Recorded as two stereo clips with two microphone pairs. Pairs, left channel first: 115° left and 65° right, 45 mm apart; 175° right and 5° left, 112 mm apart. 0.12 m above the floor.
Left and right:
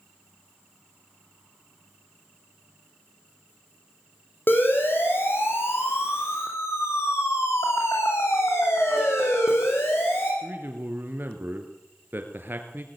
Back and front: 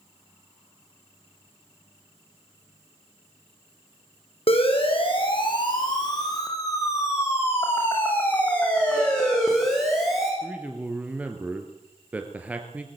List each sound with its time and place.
4.5 s a siren: 155° left, 6 m; by 10.3 s 95° left, 8.5 m
10.4 s a man speaking: 65° right, 2 m